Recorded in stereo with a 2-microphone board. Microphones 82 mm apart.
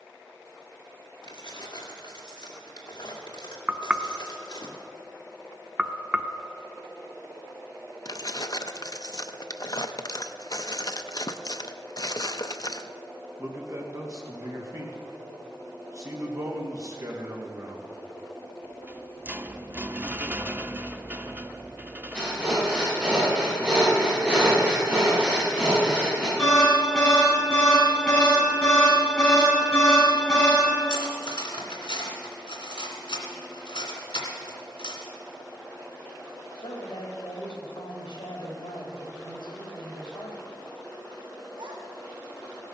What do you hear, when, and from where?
1.2 s keys jangling: 65° left (ahead or behind), 2 m
3.7 s knocking: 10° right (ahead or behind), 0.6 m
8.1 s keys jangling: 55° left (ahead or behind), 0.5 m
13.4 s a man speaking: 40° right (ahead or behind), 2.5 m
18.6 s a rattle: 25° right (ahead or behind), 0.5 m
22.1 s breathing: 15° right (ahead or behind), 6 m
26.4 s an alarm: 10° left (ahead or behind), 7 m
30.9 s cutlery clinking: 85° left, 2.5 m
36.5 s a man speaking: 75° left (ahead or behind), 3.5 m
41.6 s a child speaking: 90° right, 1.4 m